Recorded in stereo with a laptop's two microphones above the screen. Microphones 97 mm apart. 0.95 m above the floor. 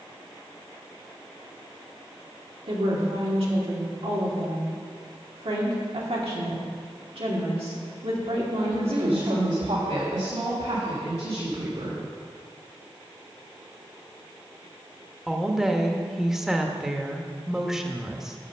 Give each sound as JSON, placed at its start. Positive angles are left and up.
{"t": 2.7, "sound": "a woman speaking", "side_deg": -70, "distance_m": 2.5}
{"t": 8.6, "sound": "a woman speaking", "side_deg": -80, "distance_m": 2.5}
{"t": 15.3, "sound": "a woman speaking", "side_deg": -5, "distance_m": 1.2}